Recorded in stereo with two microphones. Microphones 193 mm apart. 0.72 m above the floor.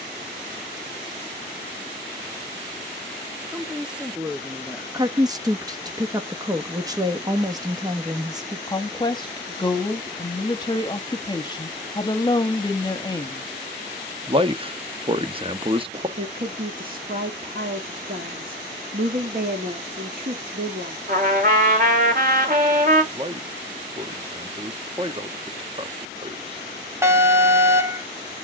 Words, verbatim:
Something simpler than that. Carton stooped to pick up the coat, which lay almost entangled in his feet. Conquest, gold, and military occupation had alone been their aim. Life, for example, is quite... They could be described piles of guns, moving bayonets, and troops bivouac. Life, for example, is quite out of the tobacco players.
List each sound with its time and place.
3.5 s a woman speaking: 5° right (ahead or behind), 0.7 m
4.9 s a woman speaking: 20° right (ahead or behind), 1.1 m
8.7 s a woman speaking: 20° left (ahead or behind), 1.1 m
14.3 s a man speaking: 30° right (ahead or behind), 0.7 m
16.2 s a woman speaking: 50° right (ahead or behind), 1.9 m
21.1 s a trumpet: 50° right (ahead or behind), 2.5 m
23.1 s a man speaking: 30° right (ahead or behind), 0.9 m
27.0 s an alarm: 15° right (ahead or behind), 1.5 m